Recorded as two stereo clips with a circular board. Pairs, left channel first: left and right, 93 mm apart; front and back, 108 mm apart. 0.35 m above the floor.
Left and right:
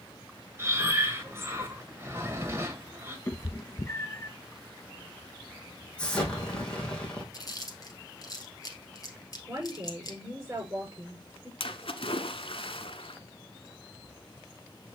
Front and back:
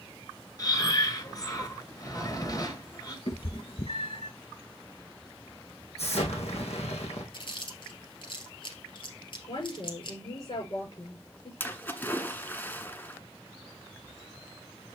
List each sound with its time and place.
0.6 s breathing: 40° right, 1.5 m
3.3 s a cat meowing: 30° left, 0.9 m
6.0 s an explosion: 10° left, 3 m
7.3 s chewing: 40° left, 2.0 m
9.5 s a woman speaking: 25° right, 6.5 m
11.6 s a splash: 70° left, 1.1 m